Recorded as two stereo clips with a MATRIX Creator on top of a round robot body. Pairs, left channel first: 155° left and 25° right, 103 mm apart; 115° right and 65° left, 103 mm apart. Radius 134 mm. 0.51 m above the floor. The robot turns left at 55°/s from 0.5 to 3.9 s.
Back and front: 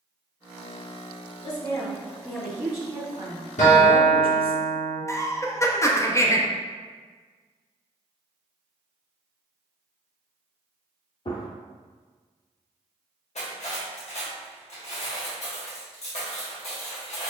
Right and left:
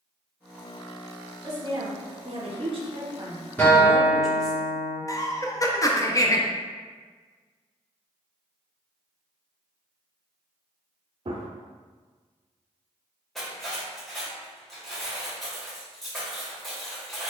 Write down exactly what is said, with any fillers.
Just now, we have a huge care plan.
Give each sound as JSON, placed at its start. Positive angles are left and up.
{"t": 1.4, "sound": "a woman speaking", "azimuth_deg": 115, "distance_m": 1.2}
{"t": 3.6, "sound": "a guitar", "azimuth_deg": 175, "distance_m": 2.0}
{"t": 5.1, "sound": "laughter", "azimuth_deg": -155, "distance_m": 0.8}
{"t": 11.2, "sound": "a gunshot", "azimuth_deg": 110, "distance_m": 0.6}
{"t": 13.3, "sound": "cutlery clinking", "azimuth_deg": 160, "distance_m": 1.5}